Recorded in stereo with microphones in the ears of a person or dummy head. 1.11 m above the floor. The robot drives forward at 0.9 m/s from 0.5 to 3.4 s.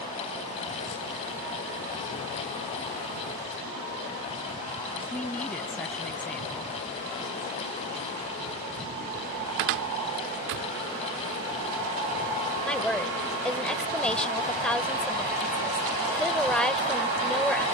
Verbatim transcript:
We needed such an example. My word is an exclamation with a thousand significances. It arrived from nowhere else.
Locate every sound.
5.1 s a woman speaking: 5° left (ahead or behind)
9.6 s a cupboard door: 55° right (ahead or behind)
12.7 s a woman speaking: 10° left (ahead or behind)